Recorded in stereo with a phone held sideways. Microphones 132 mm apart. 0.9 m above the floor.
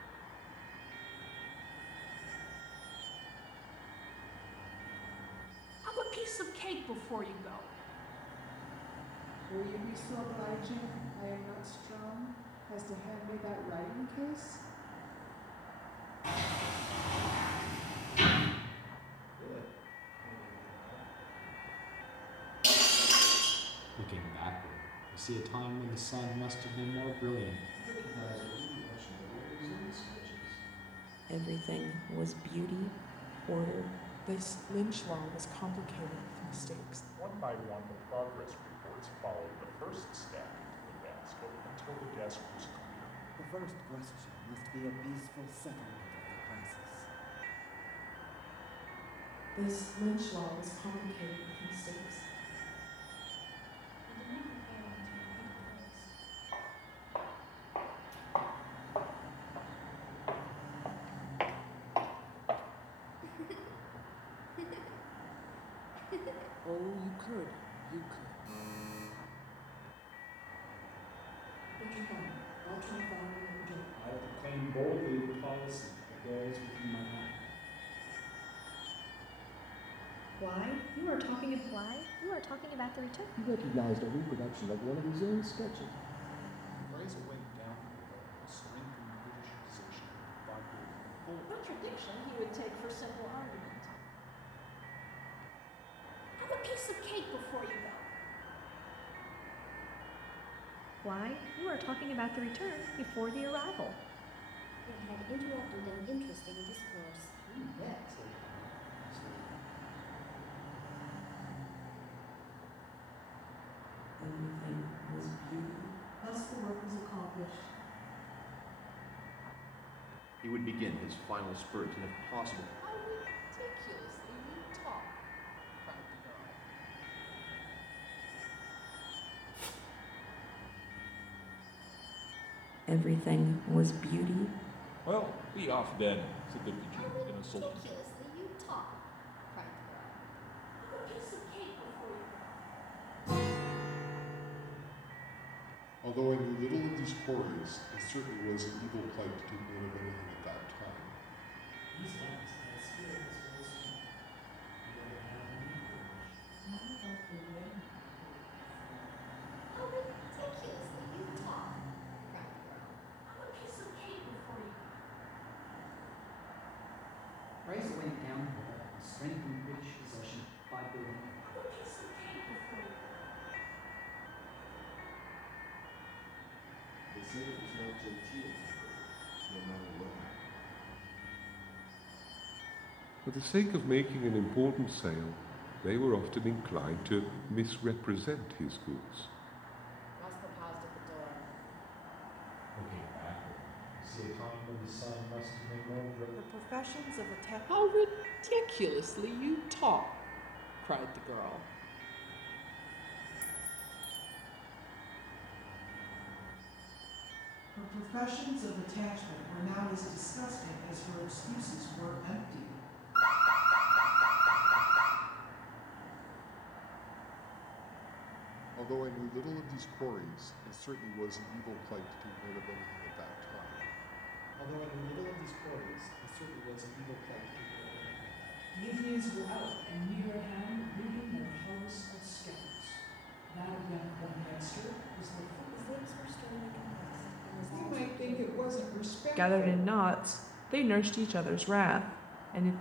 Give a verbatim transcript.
Have a piece of cake before you go. Will you be so obliging? I am not strong as to hand me that writing case? Looking backward, you see a time when the sun must have been more brilliant. Everything was beauty, order. This lynch law was complicated with mistakes. One by one, the progress reports followed the first step into the landscape until the desk was clear. The first question must be a peaceful settlement of the crisis. This lynch law was complicated with mistakes. Oh, you could. You could. I proclaim boldly the policy that bears within my mind. Why? You are talking about why? You are talking about the return. You recognized a reproduction of one of his own sketches. Fraser went down with a strengthened Britishization by full. What tradition he would take for simple argument? Have a piece of cake before you go. Why? You are talking about the return before the arrival. It had interrupted an interesting discourse. Yes. Everything was beautiful. Thus the work was accomplished. He would begin his final spurt, and if possible. How ridiculously you talk, cried the girl. Everything was beauty. Well, be off then, said the pigeon in a sulky tone. Ridiculously you talk, cried the girl. Have a piece of cake before you go. Although I knew little of these quarries, it certainly was an evil plight to take note of anything at that time. These lands had spirits also. They had no courage. Not about the way. How ridiculously you talk, cried the girl. Have a piece of cake before you go. Fraser went down with a strengthened British possession by building. Have a piece of cake before you go. They said it was not genteel, no matter what happened. For the sake of making an important sale, they were often inclined to misrepresent his goods. Roscoe paused at the door. Looking backward, you see a time when the sun must have been more brilliant. The professions of a tech. How ridiculously you talk, cried the girl. Her professions of attachment were now as disgusting as her excuses were empty. Although I knew little of these quarries, it certainly was an evil plight to take note of anything at that time. Although I knew little of these quarries, it certainly was an evil plight to take note of anything at that time. The Indians were out and near at hand, reaping their harvest of scalps. That again, one hamster was the foot. His lips were strongly compressed. You might think it wasn't respectful. Gathered in knots, they nursed each other's wrath, and it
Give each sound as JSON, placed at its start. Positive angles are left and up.
{"t": 5.8, "sound": "a woman speaking", "side_deg": 5, "distance_m": 1.1}
{"t": 9.5, "sound": "a woman speaking", "side_deg": -30, "distance_m": 2.0}
{"t": 16.2, "sound": "a sliding door", "side_deg": 80, "distance_m": 6.5}
{"t": 19.4, "sound": "a man speaking", "side_deg": 80, "distance_m": 5.0}
{"t": 22.6, "sound": "breaking glass", "side_deg": 70, "distance_m": 5.5}
{"t": 24.0, "sound": "a man speaking", "side_deg": -40, "distance_m": 1.6}
{"t": 27.8, "sound": "a man speaking", "side_deg": 5, "distance_m": 5.0}
{"t": 31.3, "sound": "a woman speaking", "side_deg": -55, "distance_m": 0.8}
{"t": 34.3, "sound": "a woman speaking", "side_deg": 5, "distance_m": 1.0}
{"t": 37.2, "sound": "a man speaking", "side_deg": -5, "distance_m": 1.7}
{"t": 43.4, "sound": "a man speaking", "side_deg": 0, "distance_m": 1.5}
{"t": 49.5, "sound": "a woman speaking", "side_deg": 30, "distance_m": 3.0}
{"t": 54.1, "sound": "a woman speaking", "side_deg": 85, "distance_m": 3.0}
{"t": 56.5, "sound": "footsteps", "side_deg": 65, "distance_m": 3.0}
{"t": 63.2, "sound": "a giggle", "side_deg": 70, "distance_m": 1.1}
{"t": 66.7, "sound": "a woman speaking", "side_deg": -35, "distance_m": 0.7}
{"t": 68.5, "sound": "a buzzer", "side_deg": -10, "distance_m": 6.5}
{"t": 71.8, "sound": "a woman speaking", "side_deg": 65, "distance_m": 2.5}
{"t": 74.0, "sound": "a man speaking", "side_deg": 40, "distance_m": 3.5}
{"t": 80.4, "sound": "a woman speaking", "side_deg": 65, "distance_m": 2.0}
{"t": 81.7, "sound": "a woman speaking", "side_deg": 30, "distance_m": 0.7}
{"t": 83.4, "sound": "a man speaking", "side_deg": 25, "distance_m": 0.6}
{"t": 86.9, "sound": "a man speaking", "side_deg": 40, "distance_m": 2.0}
{"t": 91.5, "sound": "a woman speaking", "side_deg": 25, "distance_m": 2.0}
{"t": 96.4, "sound": "a woman speaking", "side_deg": 80, "distance_m": 1.7}
{"t": 101.0, "sound": "a woman speaking", "side_deg": 10, "distance_m": 0.8}
{"t": 104.9, "sound": "a woman speaking", "side_deg": 70, "distance_m": 1.9}
{"t": 107.5, "sound": "a man speaking", "side_deg": 45, "distance_m": 3.0}
{"t": 114.2, "sound": "a woman speaking", "side_deg": 20, "distance_m": 6.5}
{"t": 116.2, "sound": "a woman speaking", "side_deg": -10, "distance_m": 6.5}
{"t": 120.4, "sound": "a man speaking", "side_deg": -10, "distance_m": 1.4}
{"t": 122.8, "sound": "a woman speaking", "side_deg": -30, "distance_m": 1.4}
{"t": 129.5, "sound": "a whoosh", "side_deg": 10, "distance_m": 1.1}
{"t": 132.9, "sound": "a woman speaking", "side_deg": 15, "distance_m": 0.8}
{"t": 135.1, "sound": "a man speaking", "side_deg": 40, "distance_m": 0.9}
{"t": 136.9, "sound": "a woman speaking", "side_deg": 40, "distance_m": 2.0}
{"t": 140.8, "sound": "a woman speaking", "side_deg": 40, "distance_m": 2.5}
{"t": 143.3, "sound": "a guitar", "side_deg": 20, "distance_m": 7.0}
{"t": 146.0, "sound": "a man speaking", "side_deg": 65, "distance_m": 1.9}
{"t": 151.9, "sound": "a man speaking", "side_deg": 70, "distance_m": 5.5}
{"t": 156.6, "sound": "a woman speaking", "side_deg": 10, "distance_m": 6.5}
{"t": 159.7, "sound": "a woman speaking", "side_deg": 65, "distance_m": 4.0}
{"t": 163.2, "sound": "a woman speaking", "side_deg": 5, "distance_m": 5.5}
{"t": 167.7, "sound": "a man speaking", "side_deg": -5, "distance_m": 2.0}
{"t": 171.4, "sound": "a woman speaking", "side_deg": 20, "distance_m": 5.0}
{"t": 177.1, "sound": "a man speaking", "side_deg": 45, "distance_m": 8.0}
{"t": 183.3, "sound": "a man speaking", "side_deg": -10, "distance_m": 0.5}
{"t": 190.2, "sound": "a woman speaking", "side_deg": -5, "distance_m": 3.0}
{"t": 192.8, "sound": "a man speaking", "side_deg": -10, "distance_m": 4.0}
{"t": 196.4, "sound": "a woman speaking", "side_deg": -15, "distance_m": 1.2}
{"t": 197.7, "sound": "a woman speaking", "side_deg": -60, "distance_m": 0.7}
{"t": 203.4, "sound": "a clink", "side_deg": 20, "distance_m": 1.4}
{"t": 207.8, "sound": "a woman speaking", "side_deg": 30, "distance_m": 7.5}
{"t": 213.2, "sound": "an alarm", "side_deg": 20, "distance_m": 1.5}
{"t": 218.8, "sound": "a man speaking", "side_deg": 30, "distance_m": 0.7}
{"t": 224.6, "sound": "a man speaking", "side_deg": 80, "distance_m": 2.5}
{"t": 228.7, "sound": "a woman speaking", "side_deg": 70, "distance_m": 5.5}
{"t": 235.7, "sound": "a woman speaking", "side_deg": 60, "distance_m": 3.0}
{"t": 237.7, "sound": "a woman speaking", "side_deg": 75, "distance_m": 3.5}
{"t": 239.4, "sound": "a woman speaking", "side_deg": -10, "distance_m": 0.7}